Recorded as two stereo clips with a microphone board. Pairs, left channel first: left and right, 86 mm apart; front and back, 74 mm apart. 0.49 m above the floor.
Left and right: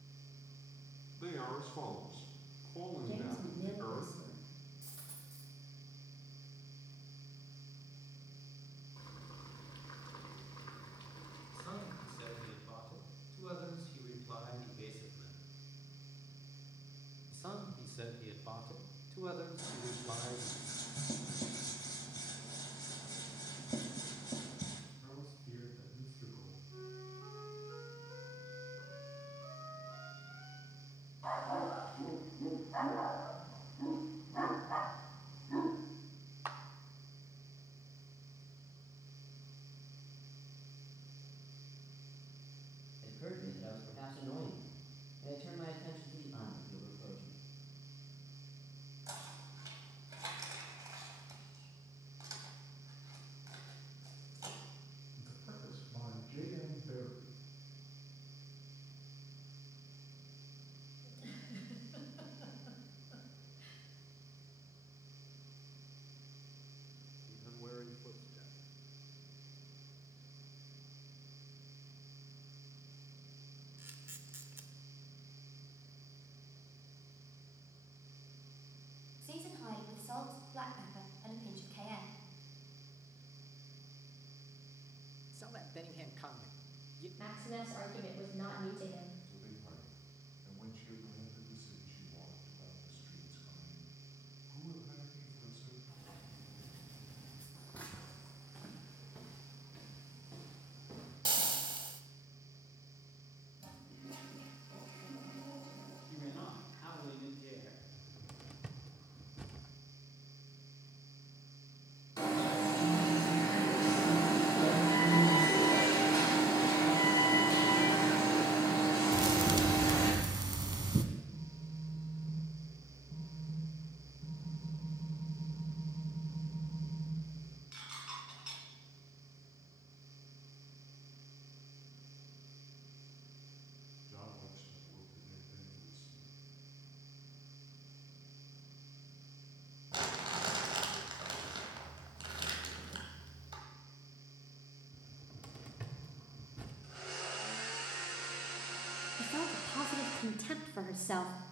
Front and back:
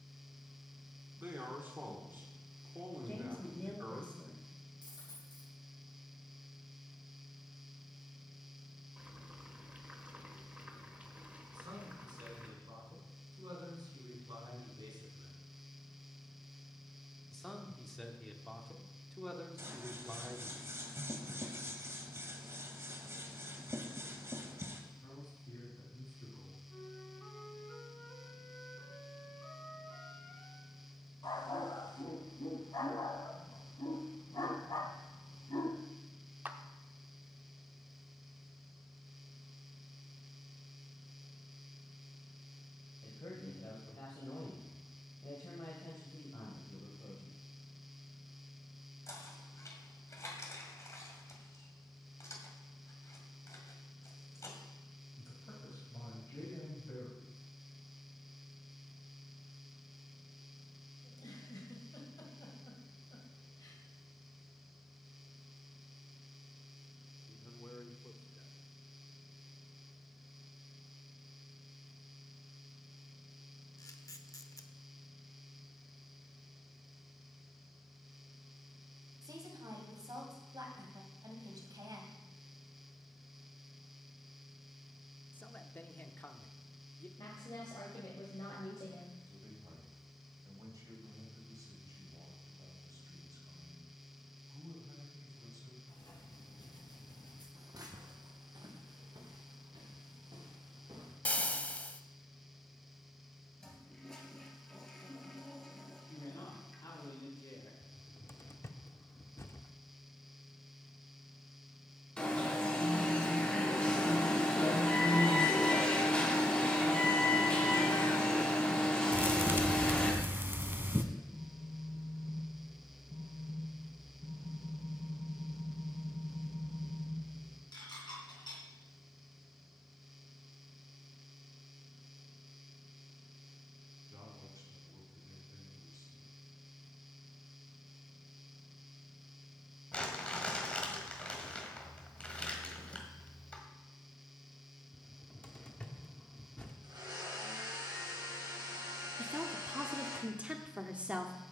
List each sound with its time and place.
1.2 s a man speaking: 150° left, 1.5 m
3.1 s a woman speaking: 70° right, 2 m
4.8 s a dropped coin: 5° right, 6 m
9.0 s boiling: 115° left, 1.3 m
11.5 s a man speaking: straight behind, 4 m
17.3 s a man speaking: 80° right, 1.3 m
19.6 s scissors: 135° left, 1.1 m
25.0 s a man speaking: 15° left, 5.5 m
26.7 s a flute: 75° right, 2.5 m
31.2 s a dog barking: 15° left, 1.1 m
36.5 s a clap: 135° right, 0.7 m
43.0 s a man speaking: 15° left, 2.0 m
49.1 s knocking: 45° right, 1.9 m
55.2 s a man speaking: 45° right, 2.5 m
61.0 s a giggle: 25° left, 2 m
67.3 s a man speaking: 35° left, 1.1 m
73.8 s a camera shutter: 30° right, 0.7 m
79.2 s a woman speaking: 155° right, 2.5 m
85.3 s a man speaking: straight ahead, 0.7 m
87.2 s a woman speaking: 5° left, 2 m
89.3 s a man speaking: 155° right, 3 m
95.9 s writing: 10° right, 3.5 m
97.5 s footsteps: 150° left, 1.1 m; by 101.2 s 160° right, 6 m
101.2 s frying: 70° right, 0.6 m
103.6 s a toilet flushing: 80° right, 1.9 m
106.1 s a man speaking: 20° left, 5 m
107.8 s a cupboard door: 15° right, 0.6 m
112.2 s an alarm: 70° left, 2.5 m
119.1 s a thud: 120° right, 0.8 m
121.1 s a phone buzzing: 135° right, 6 m
127.7 s dishes clattering: 10° right, 3 m
134.1 s a man speaking: 140° right, 3.5 m
139.9 s crumpling: 70° right, 1.6 m
144.9 s a cupboard door: 45° right, 1.1 m
146.8 s a blender: 175° right, 5 m
149.2 s a woman speaking: 140° left, 0.7 m